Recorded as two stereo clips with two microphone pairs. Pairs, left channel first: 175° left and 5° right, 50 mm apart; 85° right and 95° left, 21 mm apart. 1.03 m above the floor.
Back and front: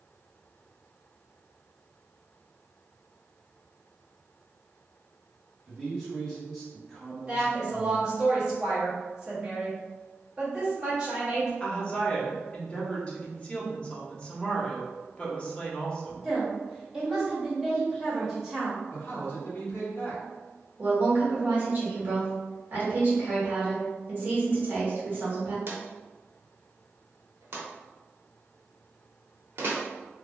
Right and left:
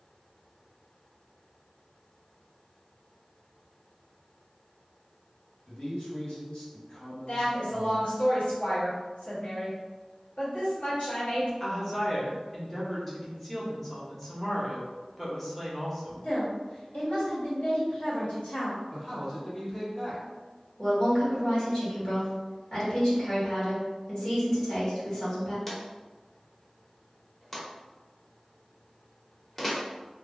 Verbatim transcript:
That is a long story, squire, said Mary, but this much I may t- Ahaziah endeavored to conceal himself in Samaria, but was slain also. Still, it must have been very clever to tell. Well, one cup of rice and chicken broth, add a pinch of curry powder, and season to taste with salt and pepper.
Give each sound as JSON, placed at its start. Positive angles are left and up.
{"t": 5.7, "sound": "a man speaking", "azimuth_deg": -100, "distance_m": 1.5}
{"t": 7.3, "sound": "a woman speaking", "azimuth_deg": -80, "distance_m": 1.4}
{"t": 11.6, "sound": "a woman speaking", "azimuth_deg": -165, "distance_m": 0.8}
{"t": 16.2, "sound": "a woman speaking", "azimuth_deg": -80, "distance_m": 1.4}
{"t": 18.9, "sound": "a man speaking", "azimuth_deg": -150, "distance_m": 1.4}
{"t": 20.8, "sound": "a woman speaking", "azimuth_deg": -40, "distance_m": 1.5}
{"t": 25.7, "sound": "a drawer", "azimuth_deg": -10, "distance_m": 0.8}